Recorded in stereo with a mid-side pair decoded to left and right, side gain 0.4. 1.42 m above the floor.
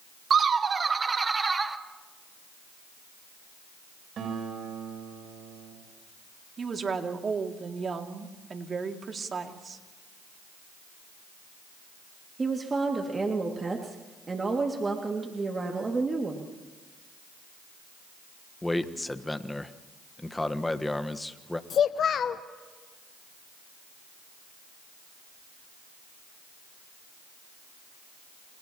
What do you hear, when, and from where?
0.3 s laughter: 50° right, 1.2 m; by 1.8 s 30° right, 2 m
4.2 s a guitar: 60° right, 8 m
6.6 s a woman speaking: 45° right, 2.5 m
12.4 s a woman speaking: 30° right, 2.5 m
18.6 s a man speaking: 15° left, 1.4 m
21.7 s a child speaking: 60° left, 0.6 m